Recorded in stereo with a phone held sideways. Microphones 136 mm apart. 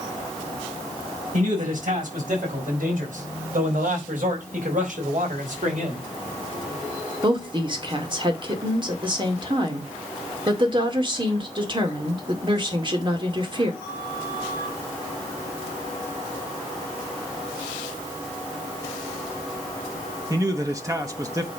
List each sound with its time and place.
1.3 s a man speaking: 75° right (ahead or behind), 5 m; by 6.0 s 70° right (ahead or behind), 3.5 m
7.2 s a woman speaking: 35° right (ahead or behind), 2.5 m
13.8 s a flute: 85° right, 5 m
20.3 s a man speaking: 25° right (ahead or behind), 0.9 m